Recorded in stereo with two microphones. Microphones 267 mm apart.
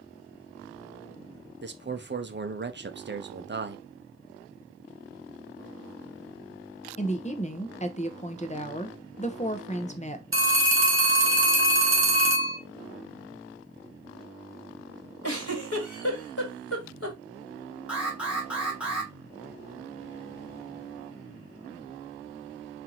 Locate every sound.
1.6 s a man speaking: 40° right (ahead or behind), 0.7 m
7.0 s a woman speaking: 25° left (ahead or behind), 0.7 m
10.3 s a phone ringing: 50° right (ahead or behind), 3 m
15.2 s a giggle: 60° left (ahead or behind), 1.7 m
17.9 s an alarm: 5° right (ahead or behind), 1.7 m